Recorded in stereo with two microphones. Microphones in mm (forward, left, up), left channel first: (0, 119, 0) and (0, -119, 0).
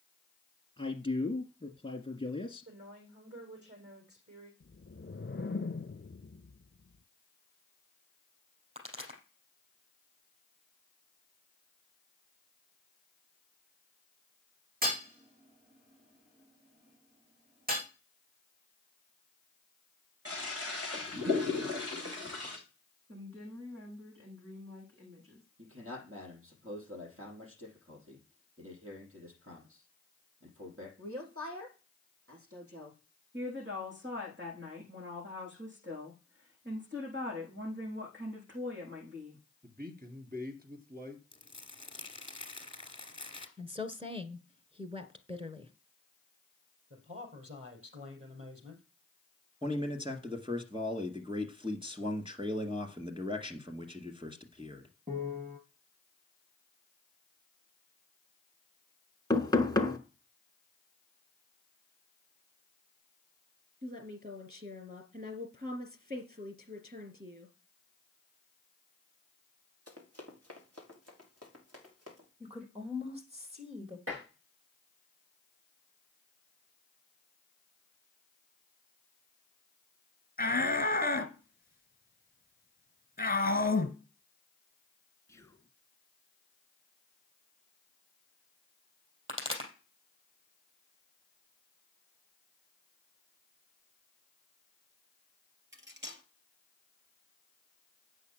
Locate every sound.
0.8 s a man speaking: 20° left (ahead or behind), 1.6 m
2.6 s a woman speaking: 70° right (ahead or behind), 5 m
4.6 s a whoosh: 50° left (ahead or behind), 0.7 m
8.8 s a pop: 60° right (ahead or behind), 4 m
14.8 s hammering: 40° right (ahead or behind), 4.5 m
20.2 s a toilet flushing: 70° right (ahead or behind), 7.5 m
23.1 s a woman speaking: 60° right (ahead or behind), 9 m
25.6 s a man speaking: 60° right (ahead or behind), 4.5 m
31.0 s a woman speaking: 65° right (ahead or behind), 5.5 m
33.3 s a woman speaking: 50° right (ahead or behind), 7.5 m
39.6 s a man speaking: 40° right (ahead or behind), 2 m
41.3 s crumpling: 20° left (ahead or behind), 1.8 m
43.6 s a woman speaking: 25° right (ahead or behind), 1.3 m
46.9 s a man speaking: 60° right (ahead or behind), 4.5 m
49.6 s a man speaking: 20° right (ahead or behind), 1.7 m
55.1 s a piano: 30° right (ahead or behind), 1.4 m
59.3 s knocking: 15° left (ahead or behind), 1.1 m
63.8 s a woman speaking: 40° right (ahead or behind), 3 m
69.9 s running footsteps: 70° right (ahead or behind), 3.5 m; by 72.3 s 75° right (ahead or behind), 6 m
72.4 s a woman speaking: 25° right (ahead or behind), 4 m
74.1 s dishes clattering: 65° right (ahead or behind), 7.5 m
80.4 s a shout: 40° left (ahead or behind), 1.7 m
85.3 s whispering: 10° left (ahead or behind), 1.1 m
89.3 s a pop: 55° right (ahead or behind), 3 m
95.7 s cutlery clinking: 50° right (ahead or behind), 1.5 m